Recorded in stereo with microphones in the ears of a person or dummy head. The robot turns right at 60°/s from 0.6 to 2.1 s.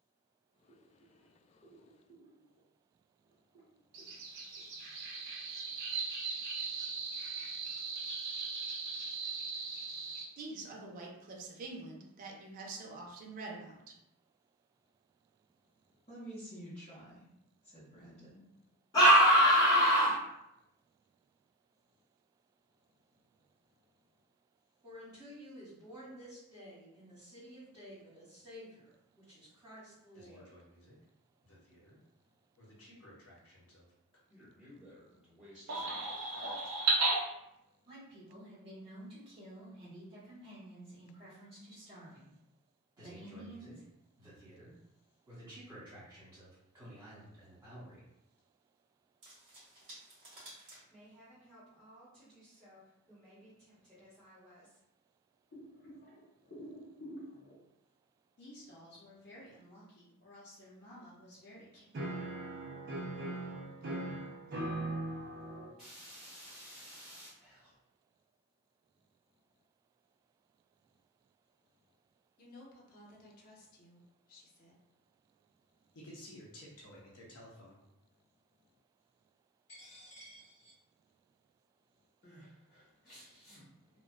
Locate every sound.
0.7 s boiling: 40° left (ahead or behind), 0.9 m; by 4.7 s 30° right (ahead or behind), 0.9 m
3.9 s a bird: 70° right (ahead or behind), 0.7 m
10.4 s a woman speaking: 45° right (ahead or behind), 0.6 m
16.1 s a woman speaking: 45° left (ahead or behind), 1.5 m
18.9 s a scream: 20° left (ahead or behind), 1.2 m
24.8 s a woman speaking: 20° right (ahead or behind), 1.6 m
30.1 s a man speaking: 60° left (ahead or behind), 0.8 m
34.3 s a man speaking: 10° right (ahead or behind), 1.2 m
35.7 s a baby crying: 85° right, 0.6 m
37.9 s a woman speaking: 30° right (ahead or behind), 0.9 m
43.0 s a man speaking: 20° right (ahead or behind), 1.6 m
49.2 s frying: 35° right (ahead or behind), 1.2 m
50.9 s a woman speaking: 5° left (ahead or behind), 1.2 m
55.5 s boiling: 60° left (ahead or behind), 0.9 m
58.4 s a woman speaking: 45° left (ahead or behind), 0.6 m
61.9 s a piano: 55° right (ahead or behind), 0.6 m
65.8 s a hiss: 5° right (ahead or behind), 1.0 m
67.4 s whispering: 5° left (ahead or behind), 1.3 m
72.4 s a woman speaking: 50° left (ahead or behind), 0.7 m
76.0 s a man speaking: 65° left (ahead or behind), 0.6 m
79.7 s a dropped coin: 35° left (ahead or behind), 1.4 m
82.2 s crying: 40° left (ahead or behind), 1.0 m